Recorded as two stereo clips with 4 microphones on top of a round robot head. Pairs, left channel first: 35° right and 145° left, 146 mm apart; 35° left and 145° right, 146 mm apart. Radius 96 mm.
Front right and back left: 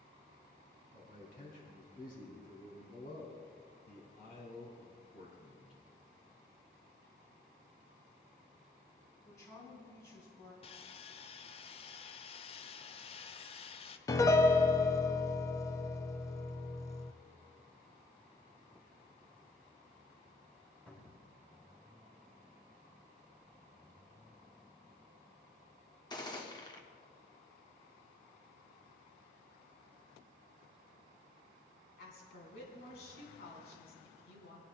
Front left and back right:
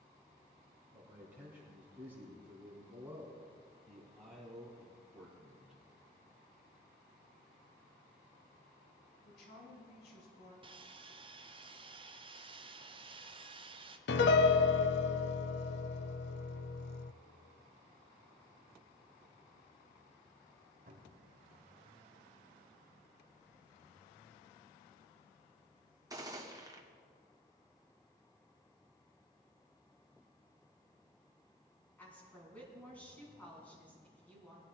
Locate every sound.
0.9 s a man speaking: 65° right, 4.5 m
3.9 s a man speaking: 55° right, 4.5 m
9.2 s a woman speaking: 30° left, 4.5 m
10.6 s sawing: 85° right, 0.8 m
14.1 s a piano: 30° left, 0.5 m
20.9 s a cupboard door: 120° right, 3 m
26.1 s a gunshot: 85° right, 1.7 m
32.0 s a woman speaking: 40° right, 4.5 m